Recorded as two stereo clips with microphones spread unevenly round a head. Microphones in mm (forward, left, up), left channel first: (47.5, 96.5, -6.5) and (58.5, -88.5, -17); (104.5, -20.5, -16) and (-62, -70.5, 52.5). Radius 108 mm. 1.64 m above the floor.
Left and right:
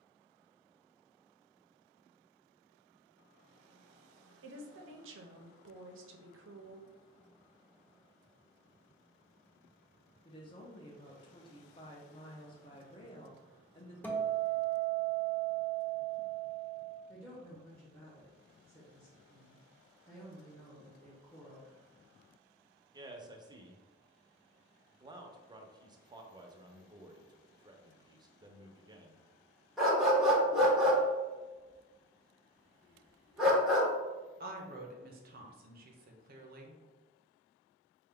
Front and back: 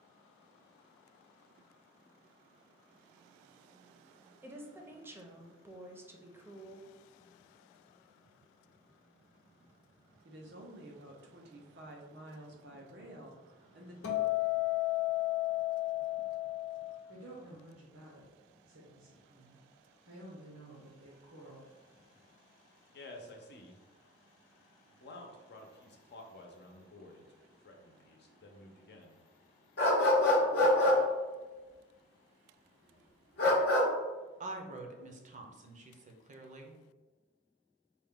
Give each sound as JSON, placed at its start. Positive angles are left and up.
{"t": 4.4, "sound": "a woman speaking", "azimuth_deg": -95, "distance_m": 0.6}
{"t": 10.2, "sound": "a woman speaking", "azimuth_deg": 160, "distance_m": 0.6}
{"t": 14.0, "sound": "a guitar", "azimuth_deg": 15, "distance_m": 0.8}
{"t": 17.1, "sound": "a woman speaking", "azimuth_deg": 180, "distance_m": 0.9}
{"t": 22.9, "sound": "a man speaking", "azimuth_deg": -15, "distance_m": 0.8}
{"t": 29.8, "sound": "a dog barking", "azimuth_deg": 5, "distance_m": 1.2}
{"t": 34.4, "sound": "a woman speaking", "azimuth_deg": -135, "distance_m": 0.6}